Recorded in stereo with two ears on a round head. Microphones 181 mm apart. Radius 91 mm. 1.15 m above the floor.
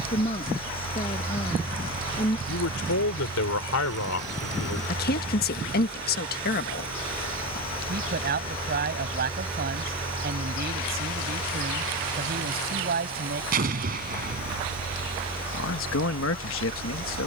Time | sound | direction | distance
0.1 | a woman speaking | 30° left (ahead or behind) | ?
2.5 | a man speaking | 85° left | ?
4.9 | a woman speaking | 50° left (ahead or behind) | ?
7.9 | a man speaking | 50° right (ahead or behind) | ?
13.5 | an explosion | 45° right (ahead or behind) | ?
15.5 | a man speaking | 70° left (ahead or behind) | ?